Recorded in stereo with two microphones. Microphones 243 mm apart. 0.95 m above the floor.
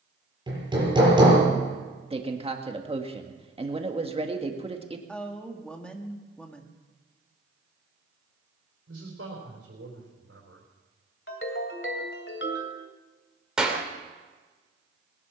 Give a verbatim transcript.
They concocted a potion, and when it was ready, they put it in. Oh, woman, woman. Missus Dawson is a wonderful memory.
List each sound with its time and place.
0.5 s hammering: 20° right (ahead or behind), 6.5 m
2.1 s a man speaking: 25° right (ahead or behind), 1.7 m
5.1 s a woman speaking: 5° left (ahead or behind), 1.8 m
8.9 s a man speaking: 65° right (ahead or behind), 4 m
11.3 s a ringtone: 55° left (ahead or behind), 2 m
13.6 s a clap: centre (ahead or behind), 2.5 m